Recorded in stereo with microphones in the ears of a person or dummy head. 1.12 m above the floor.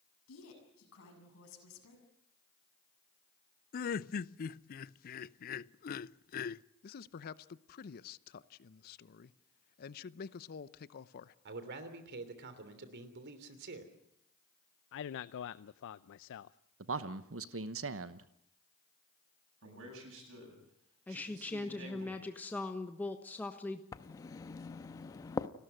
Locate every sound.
0.3 s a woman speaking: 75° left (ahead or behind), 7.5 m; by 2.0 s 65° left (ahead or behind), 8 m
3.7 s laughter: 40° left (ahead or behind), 0.5 m
6.8 s a man speaking: 50° left (ahead or behind), 0.8 m
11.4 s a man speaking: 60° right (ahead or behind), 3 m
14.9 s a man speaking: 70° left (ahead or behind), 0.5 m
16.8 s a man speaking: 70° right (ahead or behind), 0.9 m
19.6 s a man speaking: 75° right (ahead or behind), 9 m
21.1 s a woman speaking: 5° left (ahead or behind), 1.2 m
23.9 s writing: 20° left (ahead or behind), 0.7 m